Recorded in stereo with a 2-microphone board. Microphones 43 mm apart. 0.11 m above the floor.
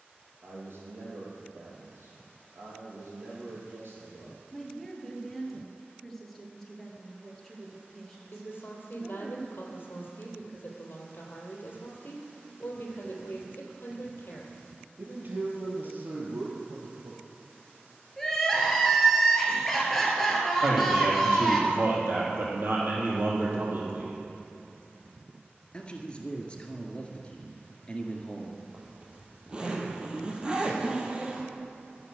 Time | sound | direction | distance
0.4 | a man speaking | 70° right (ahead or behind) | 4 m
4.5 | a woman speaking | 5° left (ahead or behind) | 2.5 m
8.3 | a woman speaking | 55° left (ahead or behind) | 2.5 m
15.0 | a man speaking | 50° right (ahead or behind) | 3 m
18.2 | crying | 5° left (ahead or behind) | 2 m
20.6 | a man speaking | 55° right (ahead or behind) | 3.5 m
25.7 | a man speaking | 25° left (ahead or behind) | 1.6 m
28.7 | a zipper | 25° right (ahead or behind) | 2.0 m